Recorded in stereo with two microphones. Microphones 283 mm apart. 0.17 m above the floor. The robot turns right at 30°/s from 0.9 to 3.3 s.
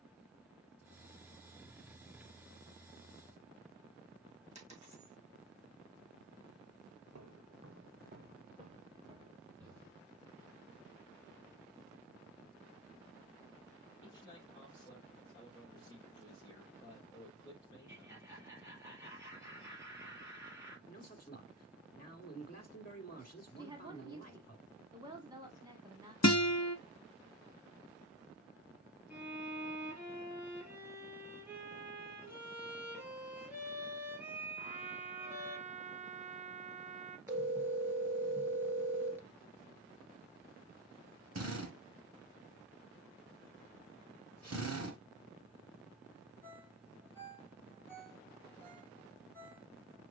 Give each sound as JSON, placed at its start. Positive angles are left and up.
{"t": 4.5, "sound": "a dropped coin", "side_deg": -25, "distance_m": 4.0}
{"t": 7.2, "sound": "footsteps", "side_deg": -70, "distance_m": 1.6}
{"t": 14.0, "sound": "a man speaking", "side_deg": 15, "distance_m": 5.0}
{"t": 17.7, "sound": "laughter", "side_deg": -10, "distance_m": 4.0}
{"t": 20.9, "sound": "a man speaking", "side_deg": 30, "distance_m": 1.3}
{"t": 23.6, "sound": "a woman speaking", "side_deg": -15, "distance_m": 1.3}
{"t": 26.2, "sound": "a guitar", "side_deg": 65, "distance_m": 0.7}
{"t": 29.1, "sound": "a violin", "side_deg": -5, "distance_m": 3.5}
{"t": 34.6, "sound": "a trumpet", "side_deg": -25, "distance_m": 0.6}
{"t": 37.3, "sound": "a phone ringing", "side_deg": -10, "distance_m": 1.9}
{"t": 41.4, "sound": "a drill", "side_deg": -55, "distance_m": 3.5}
{"t": 46.4, "sound": "a ringtone", "side_deg": 5, "distance_m": 3.0}